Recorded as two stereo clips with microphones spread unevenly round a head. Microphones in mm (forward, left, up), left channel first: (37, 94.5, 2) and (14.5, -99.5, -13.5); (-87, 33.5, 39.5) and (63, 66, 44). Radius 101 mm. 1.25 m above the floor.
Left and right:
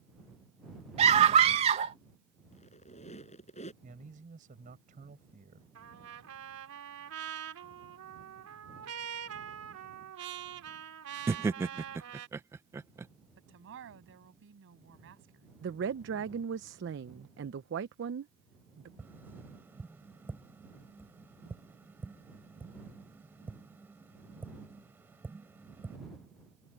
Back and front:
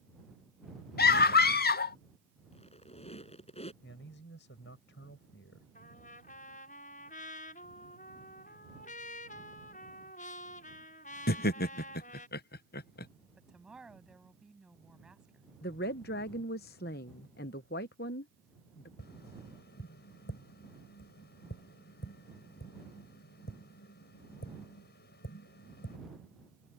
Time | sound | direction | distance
1.0 | a scream | 155° right | ?
2.5 | a squeak | 145° left | ?
3.8 | a man speaking | 155° right | ?
5.8 | a trumpet | 120° right | ?
11.3 | laughter | 175° right | ?
13.4 | a woman speaking | 75° right | ?
15.6 | a woman speaking | 135° right | ?
19.0 | tapping | straight behind | ?